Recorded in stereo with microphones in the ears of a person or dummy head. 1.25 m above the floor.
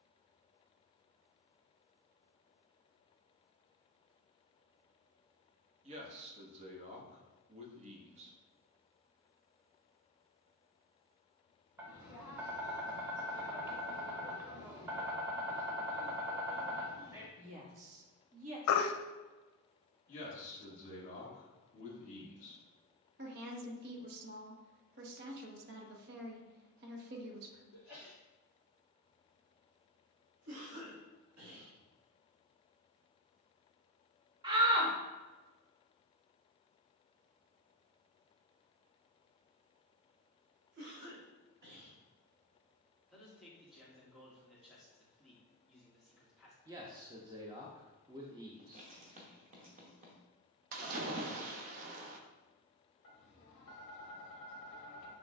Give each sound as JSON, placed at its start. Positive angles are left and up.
{"t": 5.8, "sound": "a man speaking", "side_deg": -35, "distance_m": 1.1}
{"t": 11.8, "sound": "tapping", "side_deg": -10, "distance_m": 0.7}
{"t": 17.4, "sound": "a woman speaking", "side_deg": -40, "distance_m": 1.3}
{"t": 18.7, "sound": "a baby crying", "side_deg": 70, "distance_m": 0.5}
{"t": 20.1, "sound": "a man speaking", "side_deg": 45, "distance_m": 1.5}
{"t": 23.2, "sound": "a woman speaking", "side_deg": -55, "distance_m": 1.0}
{"t": 27.7, "sound": "a sneeze", "side_deg": -10, "distance_m": 2.0}
{"t": 30.5, "sound": "a cough", "side_deg": -85, "distance_m": 1.5}
{"t": 34.4, "sound": "a shout", "side_deg": -20, "distance_m": 1.1}
{"t": 40.8, "sound": "a cough", "side_deg": -60, "distance_m": 1.3}
{"t": 43.1, "sound": "a man speaking", "side_deg": 0, "distance_m": 1.8}
{"t": 46.6, "sound": "a man speaking", "side_deg": -20, "distance_m": 0.5}
{"t": 48.6, "sound": "writing", "side_deg": -40, "distance_m": 0.9}
{"t": 50.7, "sound": "a splash", "side_deg": -40, "distance_m": 0.5}
{"t": 53.0, "sound": "tapping", "side_deg": 40, "distance_m": 1.9}